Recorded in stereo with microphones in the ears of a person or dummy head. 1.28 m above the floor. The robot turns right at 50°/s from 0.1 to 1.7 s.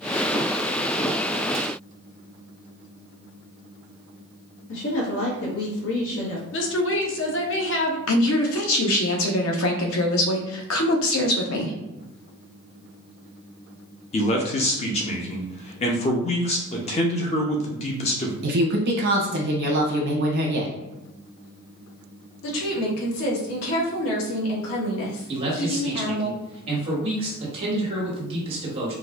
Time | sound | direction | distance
4.7 | a woman speaking | 70° left (ahead or behind) | 1.4 m
6.5 | a woman speaking | 55° left (ahead or behind) | 0.7 m
8.1 | a woman speaking | 65° left (ahead or behind) | 0.6 m
14.1 | a man speaking | 25° left (ahead or behind) | 0.6 m
18.4 | a woman speaking | 60° right (ahead or behind) | 0.8 m
22.4 | a woman speaking | 80° left | 1.3 m
25.3 | a man speaking | 30° right (ahead or behind) | 1.7 m